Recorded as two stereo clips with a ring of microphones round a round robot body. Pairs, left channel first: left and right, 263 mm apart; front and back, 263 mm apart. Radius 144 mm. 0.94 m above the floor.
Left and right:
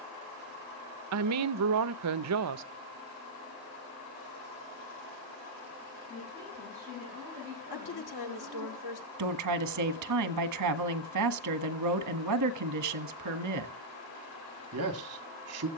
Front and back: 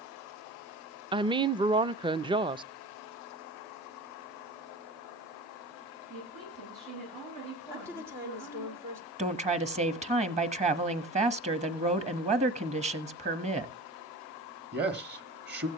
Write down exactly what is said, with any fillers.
I mean Veronica and Joss. Up to the time the storm first... Don't try to save time by traveling faster than road and weather conditions permit. Yes, shoot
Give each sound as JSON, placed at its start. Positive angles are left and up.
{"t": 1.1, "sound": "a woman speaking", "azimuth_deg": -110, "distance_m": 0.6}
{"t": 6.1, "sound": "a woman speaking", "azimuth_deg": 175, "distance_m": 10.0}
{"t": 7.7, "sound": "a woman speaking", "azimuth_deg": 100, "distance_m": 2.5}
{"t": 9.2, "sound": "a woman speaking", "azimuth_deg": -115, "distance_m": 1.4}
{"t": 14.7, "sound": "a man speaking", "azimuth_deg": -130, "distance_m": 2.0}